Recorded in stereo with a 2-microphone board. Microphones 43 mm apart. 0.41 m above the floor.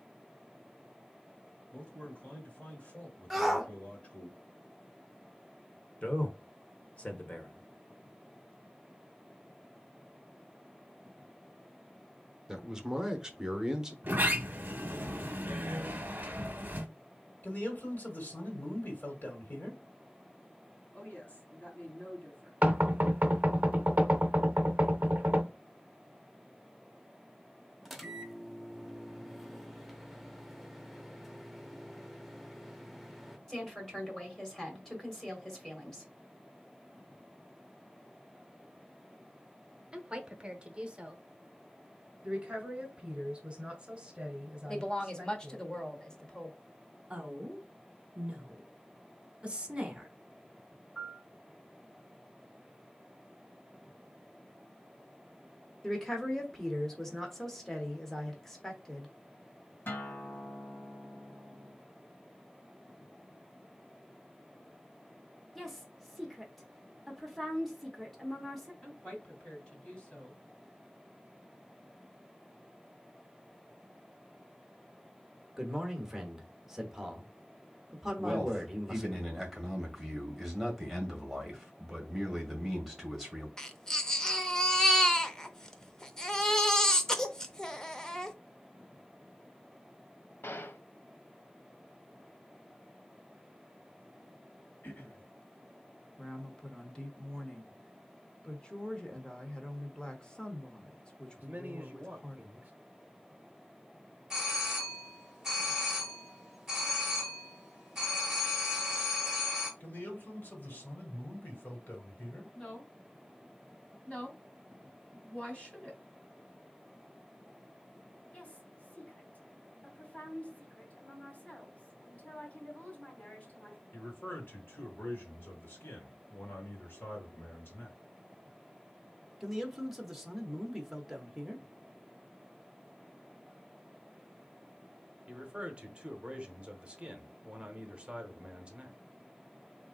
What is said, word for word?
Both were inclined to find fault with the archaeological. Oh, said the Baron. That was my experience. Can the influence of the sun and moon be felt down here? Oh yes, that made no difference. Xandford turned away his head to conceal his feelings. I'm quite prepared to do so. The recovery of Peters was not so steady as I They belong expected. As much to the world as the Pope. Oh, no. A snare. The recovery of Peters was not so steady as I had expected. Yes, secret. A profound secret among our... Se- I'm quite prepared to do so. Good morning, friend, said Paul. Upon my Wealth, word, you must... even in an economic view, is not the end of life, but merely the means to its real... Grandma put on deep mourning, but Georgia and I had only black sunbonnets, which were many as you want. Can the influence of the sun and moon be felt down here? No. No. Why should it? Yes, secret. A profound secret among ourselves, until I can divulge my marriage to my... He referred to two abrasions of the skin, one on either side of the man's neck. Can the influence of the sun and moon be felt down here? He referred to two abrasions of the skin, one on either side of the man's neck.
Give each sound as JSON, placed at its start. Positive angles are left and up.
{"t": 1.7, "sound": "a man speaking", "side_deg": 35, "distance_m": 1.9}
{"t": 3.3, "sound": "a shout", "side_deg": 0, "distance_m": 1.1}
{"t": 6.0, "sound": "a man speaking", "side_deg": 30, "distance_m": 0.9}
{"t": 12.5, "sound": "a man speaking", "side_deg": -15, "distance_m": 0.8}
{"t": 14.0, "sound": "a sliding door", "side_deg": -50, "distance_m": 0.8}
{"t": 17.4, "sound": "a man speaking", "side_deg": 50, "distance_m": 1.6}
{"t": 20.9, "sound": "a woman speaking", "side_deg": 40, "distance_m": 2.5}
{"t": 22.6, "sound": "knocking", "side_deg": -45, "distance_m": 0.6}
{"t": 27.9, "sound": "a microwave", "side_deg": -5, "distance_m": 0.7}
{"t": 33.5, "sound": "a woman speaking", "side_deg": 10, "distance_m": 1.8}
{"t": 39.9, "sound": "a woman speaking", "side_deg": -25, "distance_m": 0.9}
{"t": 42.2, "sound": "a woman speaking", "side_deg": -25, "distance_m": 1.3}
{"t": 44.7, "sound": "a woman speaking", "side_deg": 20, "distance_m": 0.9}
{"t": 47.1, "sound": "a woman speaking", "side_deg": -30, "distance_m": 1.3}
{"t": 51.0, "sound": "a piano", "side_deg": 10, "distance_m": 1.9}
{"t": 55.8, "sound": "a woman speaking", "side_deg": 5, "distance_m": 1.0}
{"t": 59.9, "sound": "a guitar", "side_deg": 55, "distance_m": 1.7}
{"t": 65.5, "sound": "a woman speaking", "side_deg": 5, "distance_m": 0.8}
{"t": 68.8, "sound": "a woman speaking", "side_deg": 25, "distance_m": 2.5}
{"t": 75.6, "sound": "a man speaking", "side_deg": -10, "distance_m": 1.0}
{"t": 78.2, "sound": "a man speaking", "side_deg": -5, "distance_m": 1.9}
{"t": 83.6, "sound": "a baby crying", "side_deg": 15, "distance_m": 0.6}
{"t": 90.4, "sound": "a gunshot", "side_deg": 65, "distance_m": 0.5}
{"t": 94.8, "sound": "throat clearing", "side_deg": 60, "distance_m": 1.2}
{"t": 96.2, "sound": "a woman speaking", "side_deg": 20, "distance_m": 0.8}
{"t": 101.4, "sound": "a man speaking", "side_deg": -35, "distance_m": 0.8}
{"t": 104.3, "sound": "a doorbell", "side_deg": -15, "distance_m": 1.4}
{"t": 109.8, "sound": "a man speaking", "side_deg": 50, "distance_m": 1.6}
{"t": 112.5, "sound": "a woman speaking", "side_deg": 20, "distance_m": 2.0}
{"t": 114.1, "sound": "a woman speaking", "side_deg": 20, "distance_m": 2.5}
{"t": 118.3, "sound": "a woman speaking", "side_deg": 30, "distance_m": 2.5}
{"t": 123.9, "sound": "a man speaking", "side_deg": 55, "distance_m": 1.5}
{"t": 129.4, "sound": "a man speaking", "side_deg": -5, "distance_m": 0.8}
{"t": 135.3, "sound": "a man speaking", "side_deg": -30, "distance_m": 0.8}